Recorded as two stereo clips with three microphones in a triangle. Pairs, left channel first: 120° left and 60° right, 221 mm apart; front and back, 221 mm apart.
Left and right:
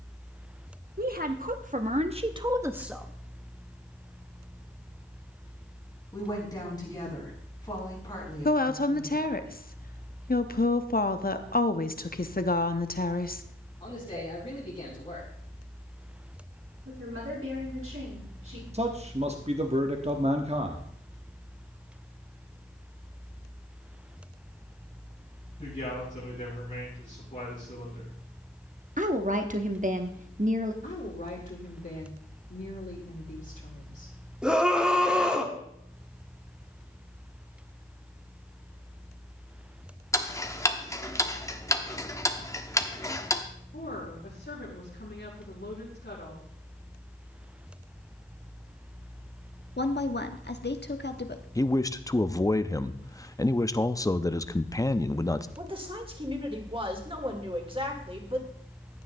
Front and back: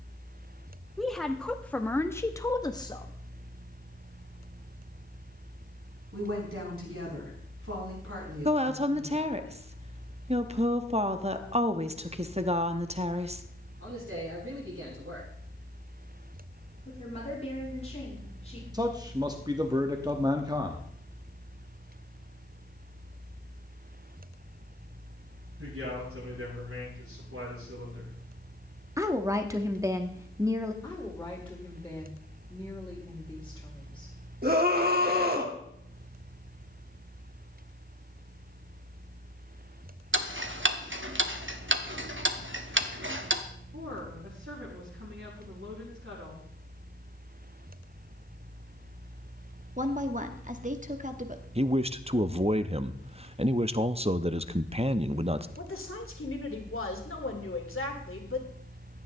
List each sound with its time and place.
1.0 s a woman speaking: 90° right, 1.2 m; by 3.1 s 35° left, 0.8 m
6.1 s a woman speaking: 170° right, 6 m
8.4 s a woman speaking: 135° left, 0.8 m
13.8 s a man speaking: 175° right, 7 m
16.9 s a woman speaking: 60° right, 9 m
18.7 s a man speaking: 110° right, 1.0 m
25.6 s a man speaking: 175° right, 7.5 m
29.0 s a woman speaking: 105° right, 1.0 m
30.8 s a woman speaking: 80° left, 2.5 m
34.4 s a scream: 145° right, 1.9 m
40.1 s ticking: 165° right, 1.0 m
43.7 s a woman speaking: 160° left, 6 m
49.8 s a woman speaking: 135° left, 1.1 m
51.5 s a man speaking: 175° left, 0.5 m
55.6 s a woman speaking: 5° left, 2.5 m